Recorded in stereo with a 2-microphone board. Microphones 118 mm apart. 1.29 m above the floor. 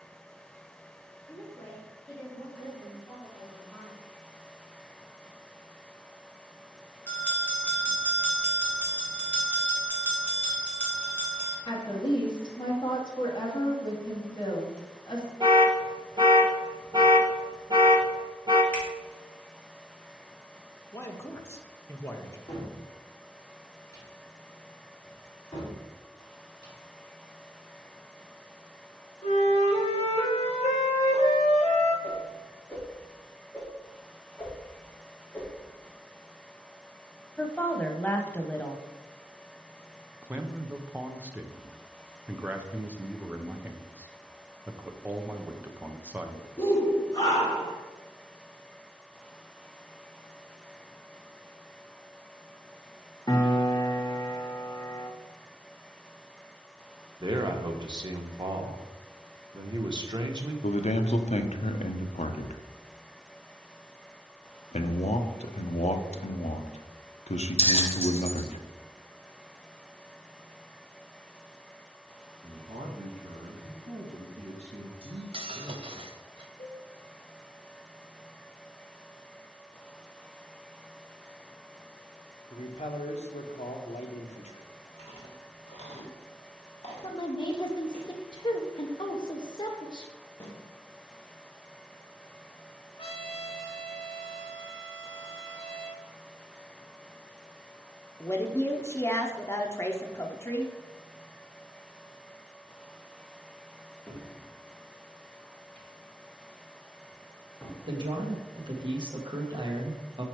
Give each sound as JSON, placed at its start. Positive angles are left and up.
{"t": 1.3, "sound": "a woman speaking", "side_deg": 30, "distance_m": 2.0}
{"t": 7.1, "sound": "a bell", "side_deg": 15, "distance_m": 1.6}
{"t": 11.7, "sound": "a woman speaking", "side_deg": 40, "distance_m": 1.8}
{"t": 15.4, "sound": "an alarm", "side_deg": -40, "distance_m": 1.0}
{"t": 18.7, "sound": "a finger snap", "side_deg": 15, "distance_m": 1.4}
{"t": 20.9, "sound": "a man speaking", "side_deg": 20, "distance_m": 0.8}
{"t": 22.5, "sound": "a cupboard door", "side_deg": 30, "distance_m": 3.0}
{"t": 29.2, "sound": "a flute", "side_deg": 70, "distance_m": 1.8}
{"t": 32.0, "sound": "a whoosh", "side_deg": 10, "distance_m": 2.5}
{"t": 37.4, "sound": "a woman speaking", "side_deg": 15, "distance_m": 0.7}
{"t": 40.2, "sound": "a man speaking", "side_deg": -15, "distance_m": 0.6}
{"t": 46.6, "sound": "a shout", "side_deg": 25, "distance_m": 3.0}
{"t": 53.3, "sound": "a piano", "side_deg": 35, "distance_m": 0.8}
{"t": 57.2, "sound": "a man speaking", "side_deg": -40, "distance_m": 0.7}
{"t": 60.6, "sound": "a man speaking", "side_deg": 75, "distance_m": 0.6}
{"t": 67.6, "sound": "a bell", "side_deg": 60, "distance_m": 0.8}
{"t": 72.4, "sound": "a man speaking", "side_deg": -65, "distance_m": 1.7}
{"t": 75.0, "sound": "cutlery clinking", "side_deg": -50, "distance_m": 0.6}
{"t": 76.6, "sound": "a cowbell", "side_deg": 55, "distance_m": 2.5}
{"t": 82.5, "sound": "a man speaking", "side_deg": 80, "distance_m": 0.8}
{"t": 85.0, "sound": "chewing", "side_deg": 60, "distance_m": 2.5}
{"t": 87.0, "sound": "a woman speaking", "side_deg": 45, "distance_m": 0.6}
{"t": 90.4, "sound": "a snare drum", "side_deg": 20, "distance_m": 1.4}
{"t": 93.0, "sound": "a trumpet", "side_deg": 50, "distance_m": 1.0}
{"t": 98.2, "sound": "a woman speaking", "side_deg": 20, "distance_m": 0.6}
{"t": 104.1, "sound": "a cupboard door", "side_deg": 10, "distance_m": 1.1}
{"t": 107.9, "sound": "a man speaking", "side_deg": -40, "distance_m": 1.2}